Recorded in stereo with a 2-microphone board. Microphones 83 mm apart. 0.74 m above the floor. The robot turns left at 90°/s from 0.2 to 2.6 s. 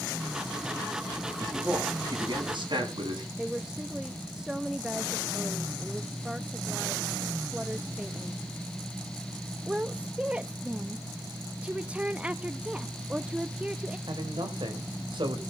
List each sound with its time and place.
1.4 s a man speaking: 15° left, 6.5 m; by 3.3 s 95° right, 6.5 m
3.4 s a woman speaking: 10° right (ahead or behind), 0.6 m
9.7 s a woman speaking: 15° right (ahead or behind), 0.5 m
14.1 s a man speaking: 80° right, 3.5 m